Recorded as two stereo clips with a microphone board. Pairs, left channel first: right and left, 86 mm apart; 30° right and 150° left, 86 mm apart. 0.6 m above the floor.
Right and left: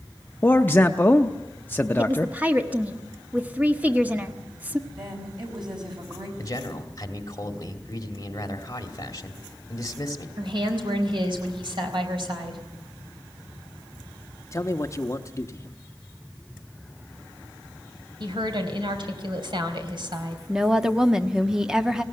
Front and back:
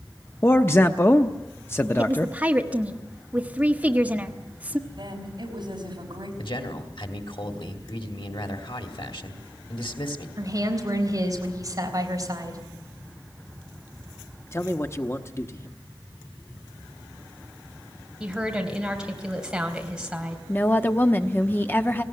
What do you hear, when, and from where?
0.4 s a man speaking: 55° right, 0.6 m
2.0 s a woman speaking: 115° left, 1.2 m
4.9 s a woman speaking: 120° left, 4.5 m
6.4 s a man speaking: 45° right, 2.5 m
10.4 s a woman speaking: 105° left, 4 m
14.5 s a man speaking: 65° right, 0.9 m
18.2 s a woman speaking: 70° left, 3 m
20.5 s a woman speaking: 15° left, 0.8 m